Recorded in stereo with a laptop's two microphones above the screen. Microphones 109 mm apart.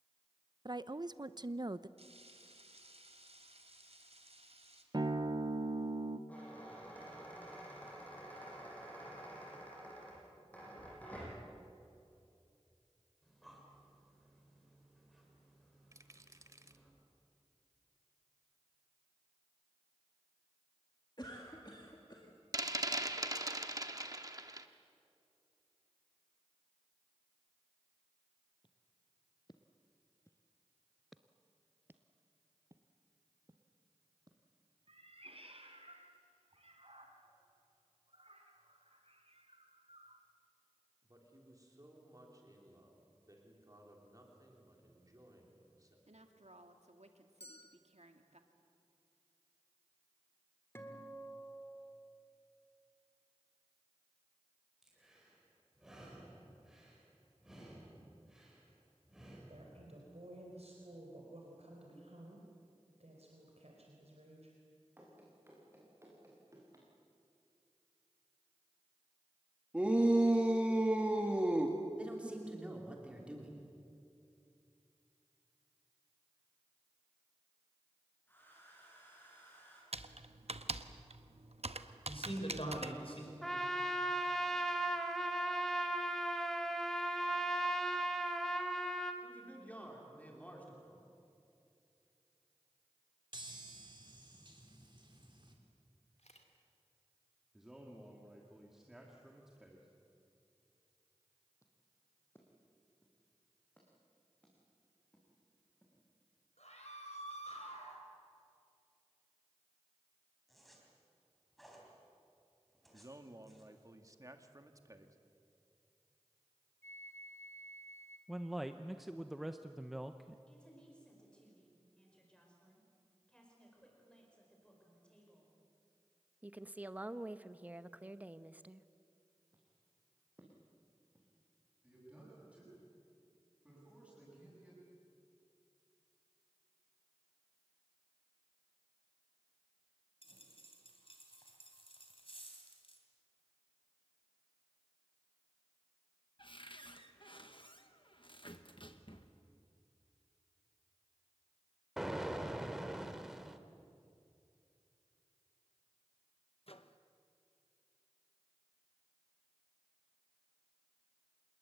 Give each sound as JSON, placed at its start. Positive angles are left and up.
{"t": 0.7, "sound": "a woman speaking", "side_deg": -40, "distance_m": 0.7}
{"t": 2.0, "sound": "frying", "side_deg": -65, "distance_m": 2.5}
{"t": 4.9, "sound": "a guitar", "side_deg": -40, "distance_m": 0.8}
{"t": 6.3, "sound": "a squeak", "side_deg": 15, "distance_m": 9.0}
{"t": 13.2, "sound": "breathing", "side_deg": 0, "distance_m": 3.5}
{"t": 15.9, "sound": "a rattle", "side_deg": -30, "distance_m": 1.2}
{"t": 21.2, "sound": "a cough", "side_deg": 40, "distance_m": 1.9}
{"t": 22.5, "sound": "a rattle", "side_deg": -35, "distance_m": 0.9}
{"t": 28.6, "sound": "footsteps", "side_deg": 50, "distance_m": 1.8}
{"t": 34.9, "sound": "a cat meowing", "side_deg": -65, "distance_m": 3.0}
{"t": 41.0, "sound": "a man speaking", "side_deg": -30, "distance_m": 3.5}
{"t": 46.1, "sound": "a woman speaking", "side_deg": -80, "distance_m": 2.0}
{"t": 47.4, "sound": "a bell", "side_deg": 65, "distance_m": 1.0}
{"t": 50.8, "sound": "a guitar", "side_deg": 25, "distance_m": 1.6}
{"t": 54.8, "sound": "breathing", "side_deg": -5, "distance_m": 5.0}
{"t": 59.5, "sound": "a woman speaking", "side_deg": -70, "distance_m": 4.0}
{"t": 65.0, "sound": "running footsteps", "side_deg": -15, "distance_m": 8.0}
{"t": 69.7, "sound": "a shout", "side_deg": -10, "distance_m": 1.8}
{"t": 72.0, "sound": "a man speaking", "side_deg": -10, "distance_m": 3.0}
{"t": 78.3, "sound": "a hair dryer", "side_deg": 20, "distance_m": 8.0}
{"t": 79.9, "sound": "typing on a keyboard", "side_deg": -70, "distance_m": 0.8}
{"t": 82.1, "sound": "a man speaking", "side_deg": 55, "distance_m": 5.0}
{"t": 83.4, "sound": "a trumpet", "side_deg": 5, "distance_m": 1.2}
{"t": 89.2, "sound": "a man speaking", "side_deg": 15, "distance_m": 3.5}
{"t": 93.3, "sound": "a chime", "side_deg": -45, "distance_m": 3.5}
{"t": 96.2, "sound": "a camera shutter", "side_deg": 80, "distance_m": 2.5}
{"t": 97.5, "sound": "a man speaking", "side_deg": -5, "distance_m": 1.7}
{"t": 101.6, "sound": "footsteps", "side_deg": 25, "distance_m": 2.5}
{"t": 106.6, "sound": "a scream", "side_deg": 85, "distance_m": 6.0}
{"t": 110.5, "sound": "a zipper", "side_deg": 0, "distance_m": 3.5}
{"t": 112.9, "sound": "a man speaking", "side_deg": -30, "distance_m": 1.9}
{"t": 116.8, "sound": "a flute", "side_deg": 25, "distance_m": 2.5}
{"t": 118.3, "sound": "a man speaking", "side_deg": 0, "distance_m": 0.6}
{"t": 120.5, "sound": "a woman speaking", "side_deg": 10, "distance_m": 5.0}
{"t": 126.4, "sound": "a woman speaking", "side_deg": -15, "distance_m": 0.9}
{"t": 129.5, "sound": "footsteps", "side_deg": -30, "distance_m": 4.5}
{"t": 131.8, "sound": "a man speaking", "side_deg": -10, "distance_m": 7.0}
{"t": 140.2, "sound": "a dropped coin", "side_deg": 55, "distance_m": 3.0}
{"t": 146.4, "sound": "a cupboard door", "side_deg": 50, "distance_m": 1.2}
{"t": 152.0, "sound": "an explosion", "side_deg": -5, "distance_m": 1.1}
{"t": 156.7, "sound": "a microwave", "side_deg": 60, "distance_m": 0.9}